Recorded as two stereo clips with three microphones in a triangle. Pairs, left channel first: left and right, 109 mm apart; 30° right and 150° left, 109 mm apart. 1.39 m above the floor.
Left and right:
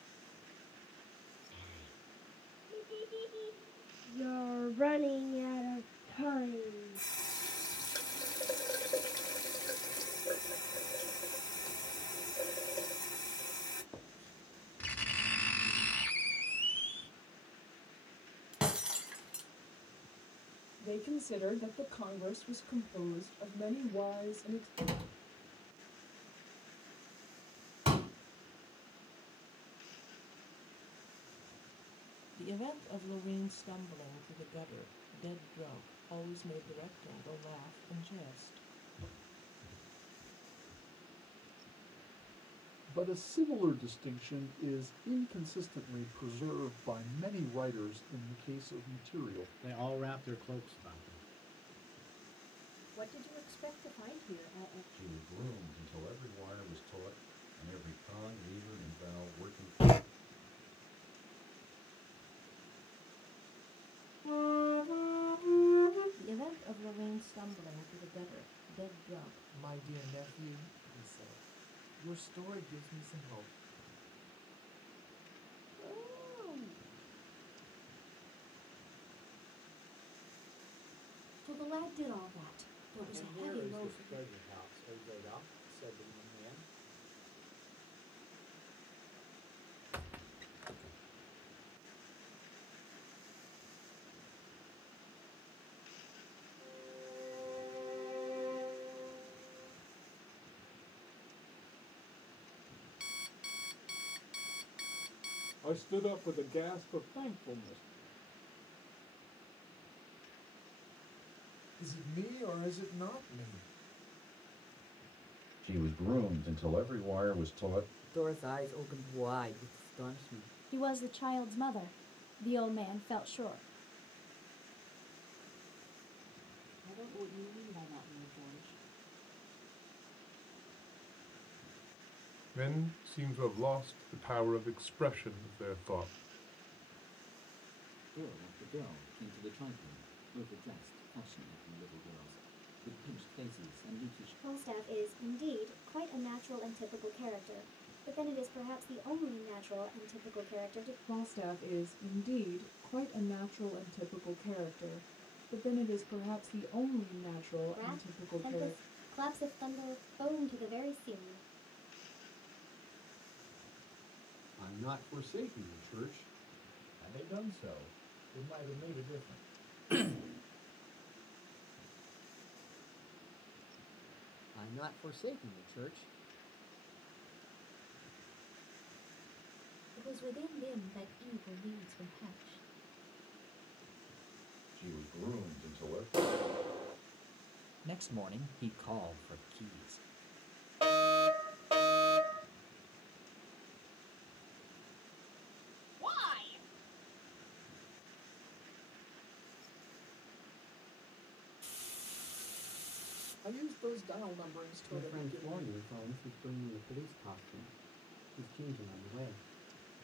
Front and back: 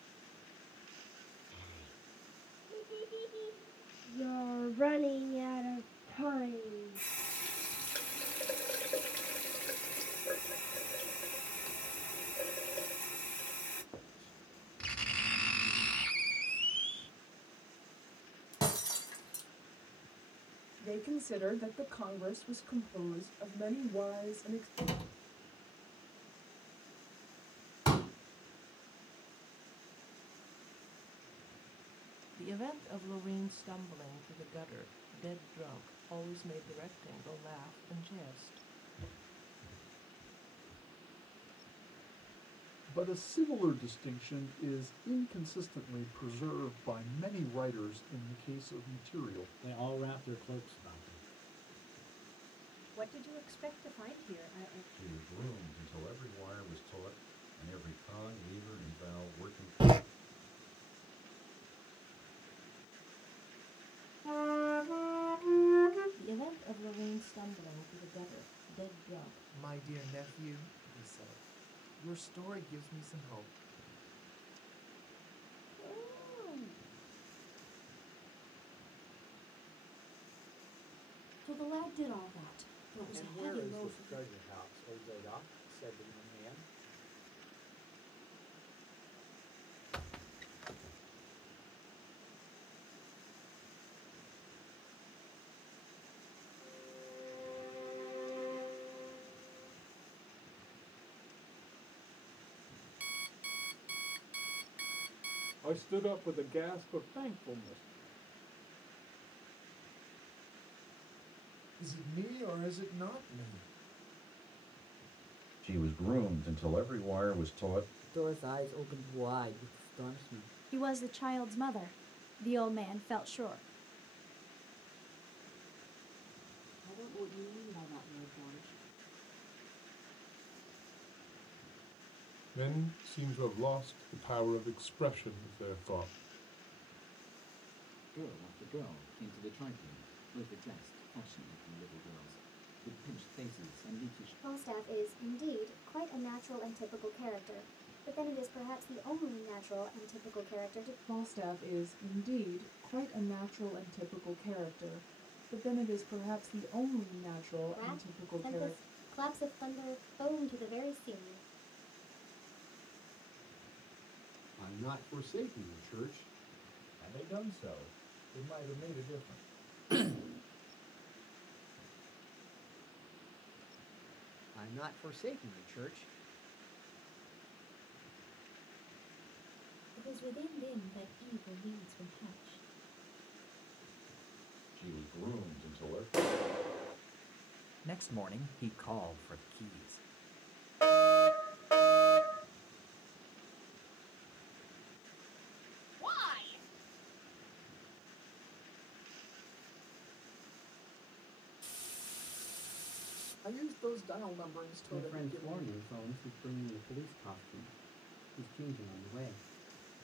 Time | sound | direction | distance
1.5 | a child speaking | 75° right | 1.9 m
7.0 | a running tap | 45° left | 1.2 m
13.9 | writing | 35° left | 1.0 m
18.5 | breaking glass | 15° right | 1.6 m
20.8 | a woman speaking | 80° left | 1.3 m
24.8 | a door slam | 60° right | 1.9 m
27.9 | a pop | 80° right | 2.5 m
32.4 | a woman speaking | 75° left | 0.7 m
39.0 | footsteps | 120° right | 1.9 m
42.9 | a man speaking | 65° right | 2 m
49.6 | a man speaking | 10° right | 0.7 m
53.0 | a woman speaking | 55° left | 1.0 m
54.9 | a man speaking | 70° right | 2 m
59.8 | a door slam | 115° left | 1.0 m
64.2 | a flute | 65° left | 0.6 m
66.2 | a woman speaking | 50° right | 0.8 m
69.5 | a man speaking | 120° right | 1.0 m
75.8 | a cat meowing | 30° right | 0.8 m
81.5 | a woman speaking | 65° right | 1.2 m
83.1 | a man speaking | 80° right | 2.0 m
89.9 | a squeak | 100° right | 0.5 m
96.6 | a violin | 85° right | 1.8 m
103.0 | an alarm clock | 160° right | 0.5 m
105.6 | a man speaking | 80° left | 1.1 m
111.8 | a man speaking | 110° left | 1.5 m
115.6 | a man speaking | 125° right | 1.1 m
118.1 | a man speaking | 175° right | 0.7 m
120.7 | a woman speaking | 60° left | 0.8 m
126.8 | a woman speaking | 70° right | 1.5 m
132.6 | a man speaking | 15° right | 0.9 m
138.1 | a man speaking | 110° right | 1.9 m
144.4 | a woman speaking | 90° right | 1.3 m
151.1 | a woman speaking | 90° left | 1.0 m
157.8 | a woman speaking | 70° right | 2.0 m
164.6 | a man speaking | 80° right | 2.0 m
167.0 | a man speaking | 90° right | 2 m
169.9 | throat clearing | 155° right | 0.6 m
174.6 | a man speaking | 55° left | 0.5 m
180.0 | a woman speaking | 10° right | 0.9 m
184.8 | a man speaking | 70° right | 1.7 m
186.1 | a clap | 125° right | 1.0 m
187.8 | a man speaking | 100° right | 0.5 m
190.8 | a fire alarm | 90° right | 1.9 m
196.0 | a shout | 85° right | 2.5 m
201.6 | frying | 80° right | 1.8 m
203.4 | a woman speaking | 85° right | 2 m
204.9 | a man speaking | 100° right | 1.9 m